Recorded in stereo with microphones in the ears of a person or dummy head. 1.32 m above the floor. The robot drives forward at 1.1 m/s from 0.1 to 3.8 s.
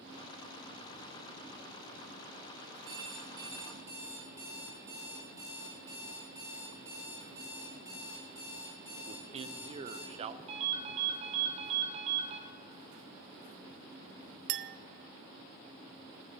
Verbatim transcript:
In here, shout.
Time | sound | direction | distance
2.9 | an alarm clock | 30° right (ahead or behind) | 2.5 m
9.1 | a man speaking | 35° right (ahead or behind) | 0.8 m
10.5 | a ringtone | 35° right (ahead or behind) | 1.2 m
14.5 | a clink | 70° right (ahead or behind) | 0.6 m